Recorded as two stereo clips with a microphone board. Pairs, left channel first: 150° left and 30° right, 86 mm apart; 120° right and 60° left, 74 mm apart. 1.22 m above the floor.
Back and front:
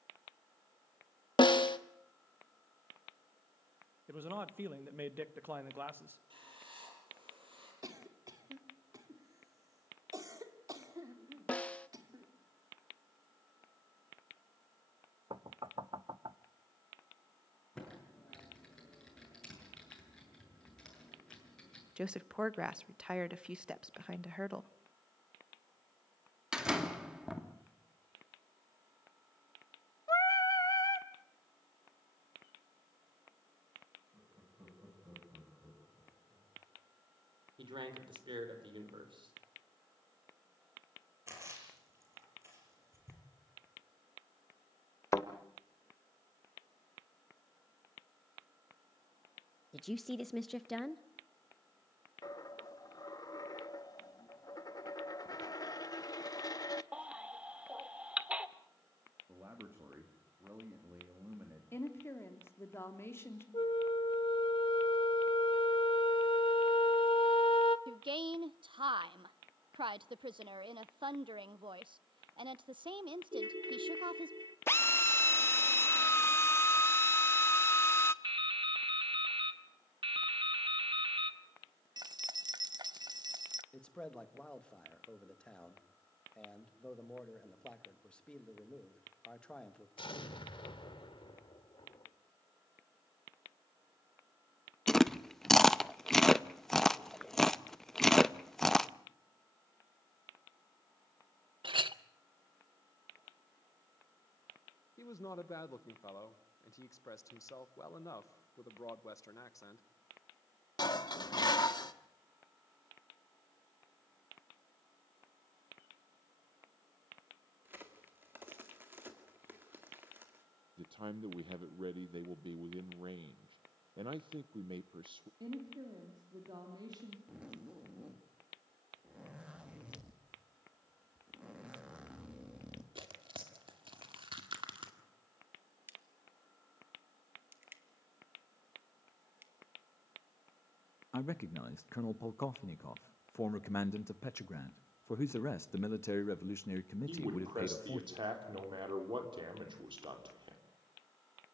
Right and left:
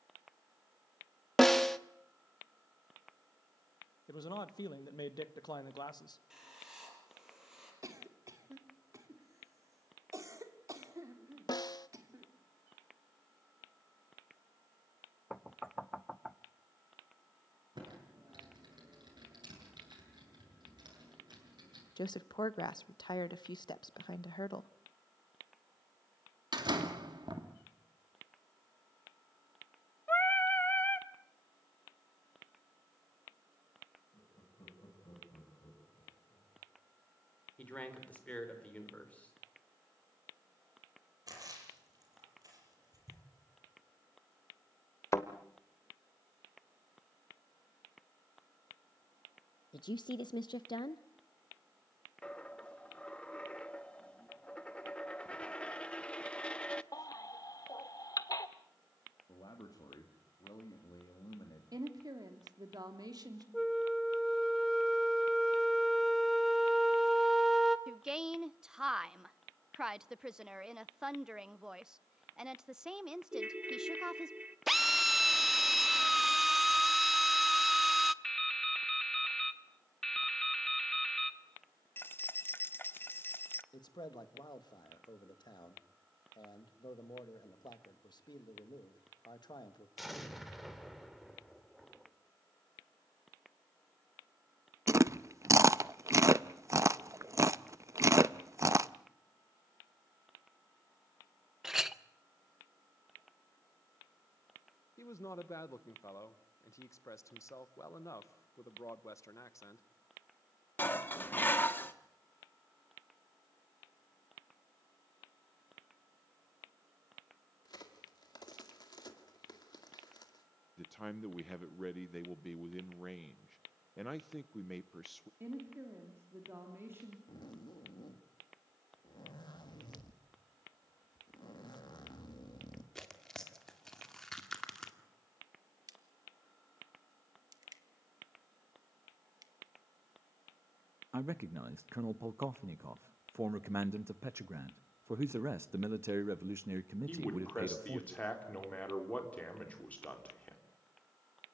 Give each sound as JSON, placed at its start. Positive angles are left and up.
{"t": 1.4, "sound": "a snare drum", "azimuth_deg": 155, "distance_m": 1.1}
{"t": 4.1, "sound": "a man speaking", "azimuth_deg": -95, "distance_m": 1.1}
{"t": 6.3, "sound": "writing", "azimuth_deg": -25, "distance_m": 7.0}
{"t": 7.8, "sound": "a cough", "azimuth_deg": 15, "distance_m": 2.5}
{"t": 11.5, "sound": "a snare drum", "azimuth_deg": -140, "distance_m": 0.6}
{"t": 15.3, "sound": "knocking", "azimuth_deg": -35, "distance_m": 0.8}
{"t": 17.8, "sound": "typing on a keyboard", "azimuth_deg": 65, "distance_m": 9.0}
{"t": 22.0, "sound": "a woman speaking", "azimuth_deg": -110, "distance_m": 0.7}
{"t": 26.5, "sound": "a door slam", "azimuth_deg": 50, "distance_m": 2.0}
{"t": 30.1, "sound": "singing", "azimuth_deg": 180, "distance_m": 1.1}
{"t": 34.1, "sound": "laughter", "azimuth_deg": -85, "distance_m": 8.0}
{"t": 37.6, "sound": "a man speaking", "azimuth_deg": -50, "distance_m": 4.0}
{"t": 41.3, "sound": "a splash", "azimuth_deg": 25, "distance_m": 7.5}
{"t": 45.1, "sound": "a thud", "azimuth_deg": -165, "distance_m": 1.4}
{"t": 49.7, "sound": "a woman speaking", "azimuth_deg": -125, "distance_m": 0.7}
{"t": 52.2, "sound": "a dropped coin", "azimuth_deg": 170, "distance_m": 0.8}
{"t": 56.9, "sound": "a baby crying", "azimuth_deg": -105, "distance_m": 1.2}
{"t": 59.3, "sound": "a man speaking", "azimuth_deg": -95, "distance_m": 2.5}
{"t": 61.7, "sound": "a woman speaking", "azimuth_deg": 90, "distance_m": 3.0}
{"t": 63.5, "sound": "a flute", "azimuth_deg": 150, "distance_m": 1.2}
{"t": 67.9, "sound": "a woman speaking", "azimuth_deg": -20, "distance_m": 0.5}
{"t": 73.3, "sound": "a ringtone", "azimuth_deg": -10, "distance_m": 0.9}
{"t": 74.7, "sound": "a drill", "azimuth_deg": 145, "distance_m": 0.7}
{"t": 78.2, "sound": "dripping", "azimuth_deg": -35, "distance_m": 1.6}
{"t": 82.0, "sound": "keys jangling", "azimuth_deg": -60, "distance_m": 0.6}
{"t": 83.7, "sound": "a man speaking", "azimuth_deg": -130, "distance_m": 2.0}
{"t": 90.0, "sound": "an explosion", "azimuth_deg": 150, "distance_m": 2.5}
{"t": 94.9, "sound": "chewing", "azimuth_deg": 65, "distance_m": 0.5}
{"t": 101.6, "sound": "a clink", "azimuth_deg": -25, "distance_m": 0.7}
{"t": 105.0, "sound": "a man speaking", "azimuth_deg": -165, "distance_m": 1.2}
{"t": 110.8, "sound": "dishes clattering", "azimuth_deg": 180, "distance_m": 1.2}
{"t": 117.7, "sound": "a crack", "azimuth_deg": -95, "distance_m": 2.5}
{"t": 120.8, "sound": "a man speaking", "azimuth_deg": -30, "distance_m": 0.6}
{"t": 125.4, "sound": "a woman speaking", "azimuth_deg": 5, "distance_m": 3.0}
{"t": 127.3, "sound": "a zipper", "azimuth_deg": -110, "distance_m": 1.5}
{"t": 132.9, "sound": "tearing paper", "azimuth_deg": -35, "distance_m": 1.9}
{"t": 135.9, "sound": "a crack", "azimuth_deg": 30, "distance_m": 1.4}
{"t": 141.1, "sound": "a man speaking", "azimuth_deg": 100, "distance_m": 0.5}
{"t": 147.1, "sound": "a man speaking", "azimuth_deg": -50, "distance_m": 3.5}